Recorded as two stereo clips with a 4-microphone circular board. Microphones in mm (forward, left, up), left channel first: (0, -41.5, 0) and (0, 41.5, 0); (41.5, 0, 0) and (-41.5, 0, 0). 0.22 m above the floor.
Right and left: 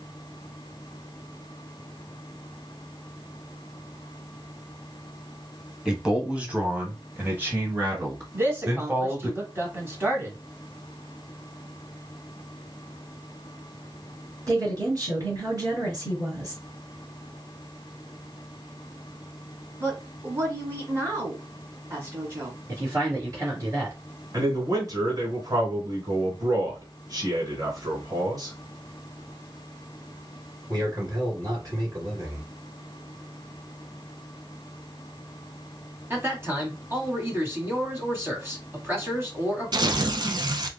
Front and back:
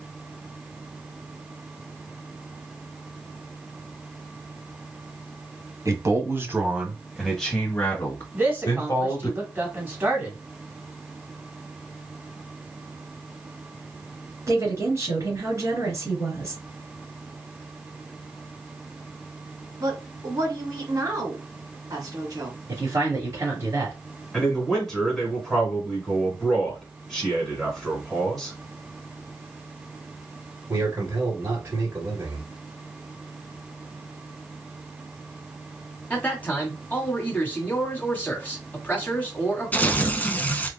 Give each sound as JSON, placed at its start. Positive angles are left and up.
{"t": 5.8, "sound": "a man speaking", "azimuth_deg": 170, "distance_m": 1.3}
{"t": 8.3, "sound": "a man speaking", "azimuth_deg": 125, "distance_m": 1.7}
{"t": 14.5, "sound": "a woman speaking", "azimuth_deg": 125, "distance_m": 3.0}
{"t": 19.8, "sound": "a woman speaking", "azimuth_deg": 140, "distance_m": 2.5}
{"t": 22.7, "sound": "a man speaking", "azimuth_deg": 125, "distance_m": 2.5}
{"t": 24.3, "sound": "a man speaking", "azimuth_deg": 95, "distance_m": 1.9}
{"t": 30.7, "sound": "a man speaking", "azimuth_deg": 130, "distance_m": 2.5}
{"t": 36.1, "sound": "a man speaking", "azimuth_deg": 55, "distance_m": 1.7}
{"t": 39.7, "sound": "tearing paper", "azimuth_deg": 70, "distance_m": 0.6}